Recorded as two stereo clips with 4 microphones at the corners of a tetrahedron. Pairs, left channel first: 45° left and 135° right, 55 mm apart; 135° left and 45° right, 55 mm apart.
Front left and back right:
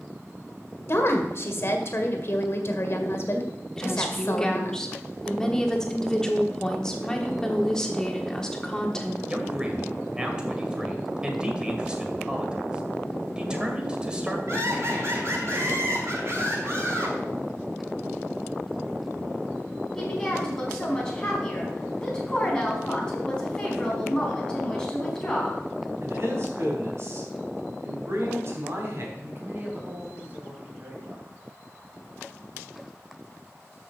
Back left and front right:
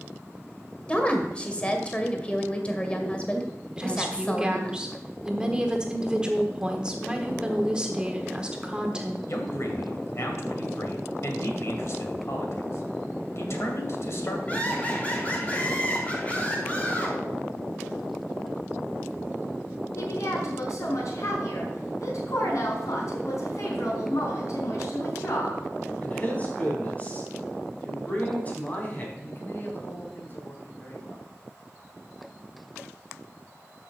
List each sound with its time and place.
0.9 s a woman speaking: 70° left, 1.6 m
3.8 s a woman speaking: 10° right, 1.3 m
9.3 s a man speaking: 155° left, 2.0 m
14.5 s laughter: 160° right, 4 m
19.9 s a woman speaking: 120° left, 4 m
26.0 s a man speaking: 165° right, 4 m
29.2 s a man speaking: straight behind, 3.5 m